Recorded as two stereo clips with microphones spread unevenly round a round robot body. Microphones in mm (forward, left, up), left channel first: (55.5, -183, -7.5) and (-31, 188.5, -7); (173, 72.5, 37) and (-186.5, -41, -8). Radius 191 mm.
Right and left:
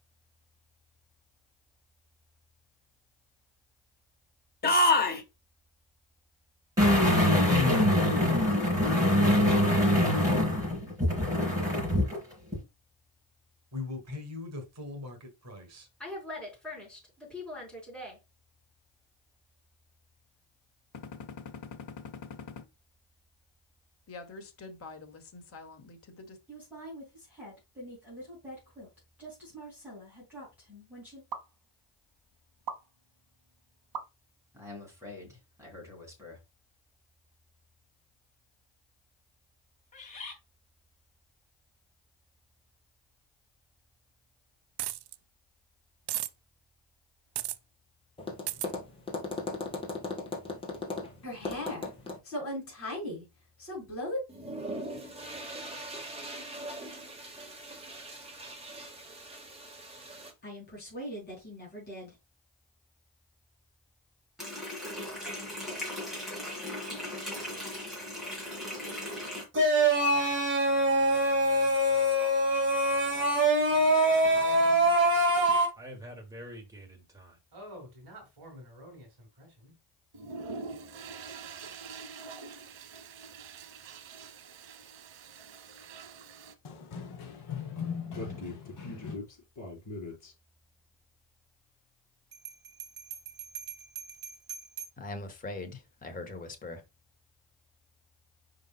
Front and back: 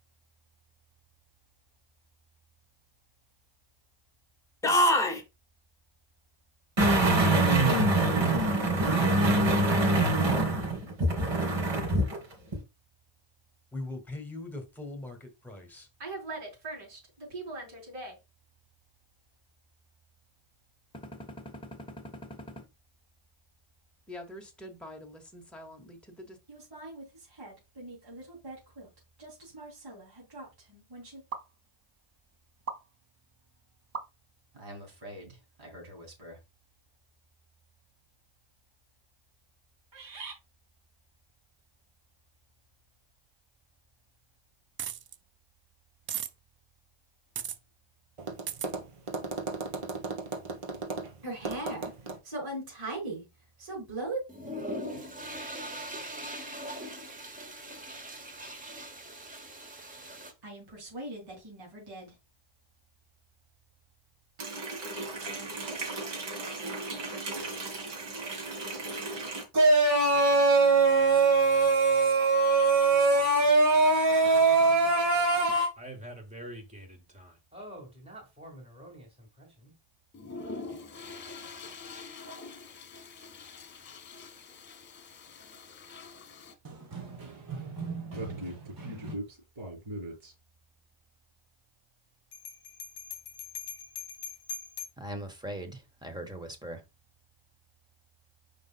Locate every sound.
4.6 s a shout: 70° right, 1.4 m
6.8 s a drill: 175° right, 4 m
13.7 s a man speaking: 110° left, 1.8 m
16.0 s a woman speaking: 165° right, 4.5 m
20.9 s a gunshot: 65° right, 1.0 m
24.1 s a woman speaking: 80° right, 1.3 m
26.5 s a woman speaking: 170° right, 3.5 m
31.3 s a pop: 145° left, 1.1 m
34.5 s a man speaking: 175° right, 3.5 m
39.9 s a bird: 145° right, 2.5 m
44.8 s a dropped coin: 135° left, 0.5 m
48.2 s tapping: 155° right, 1.6 m
51.2 s a woman speaking: 130° right, 4 m
54.3 s a toilet flushing: 165° left, 1.3 m
60.4 s a woman speaking: 140° right, 3 m
64.4 s a running tap: 170° right, 2.5 m
69.5 s a shout: 160° left, 1.7 m
75.8 s a man speaking: 175° left, 1.4 m
77.5 s a man speaking: 130° left, 2 m
80.1 s a toilet flushing: 80° left, 1.0 m
86.7 s running footsteps: 105° right, 1.3 m; by 89.2 s 125° right, 3.5 m
88.2 s a man speaking: 125° right, 4 m
92.3 s a bell: 65° left, 1.4 m
95.0 s a man speaking: 115° right, 1.0 m